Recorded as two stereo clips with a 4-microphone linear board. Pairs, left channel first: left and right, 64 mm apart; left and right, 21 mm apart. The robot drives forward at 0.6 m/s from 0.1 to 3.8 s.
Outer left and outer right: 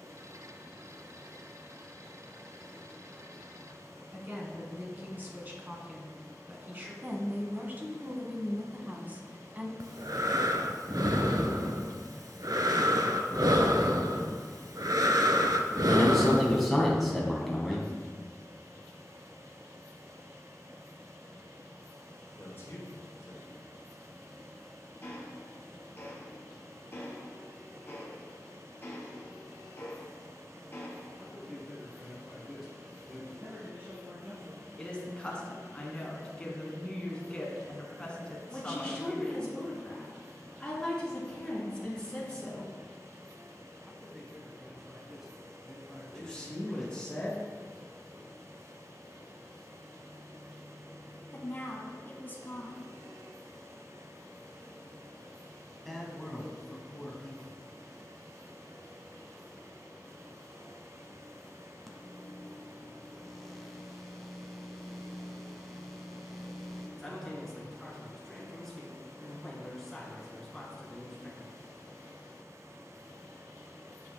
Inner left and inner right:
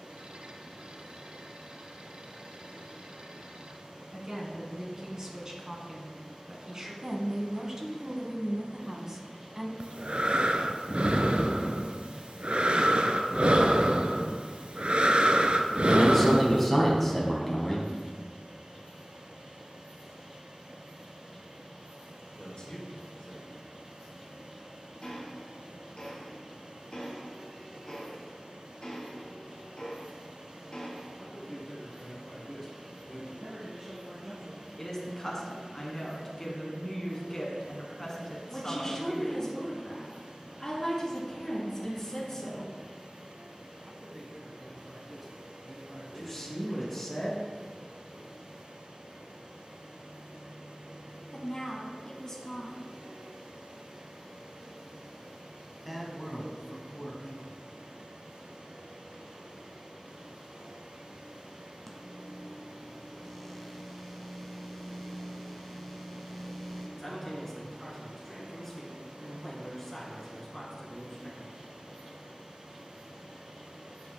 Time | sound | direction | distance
4.1 | a woman speaking | 30° right (ahead or behind) | 1.9 m
7.0 | a woman speaking | 25° right (ahead or behind) | 1.2 m
9.8 | breathing | 75° right (ahead or behind) | 0.7 m
15.9 | a man speaking | centre (ahead or behind) | 1.7 m
22.4 | a man speaking | 40° left (ahead or behind) | 3 m
25.0 | ticking | 35° left (ahead or behind) | 2 m
31.1 | a man speaking | centre (ahead or behind) | 3 m
33.4 | a man speaking | 35° right (ahead or behind) | 1.5 m
34.8 | a woman speaking | 15° left (ahead or behind) | 1.8 m
38.5 | a woman speaking | 15° left (ahead or behind) | 2.5 m
43.8 | a man speaking | 5° right (ahead or behind) | 1.6 m
46.1 | a man speaking | 5° left (ahead or behind) | 1.6 m
51.3 | a woman speaking | 30° left (ahead or behind) | 1.2 m
55.9 | a man speaking | centre (ahead or behind) | 1.1 m
61.9 | a microwave | centre (ahead or behind) | 1.2 m
67.0 | a man speaking | 5° left (ahead or behind) | 3 m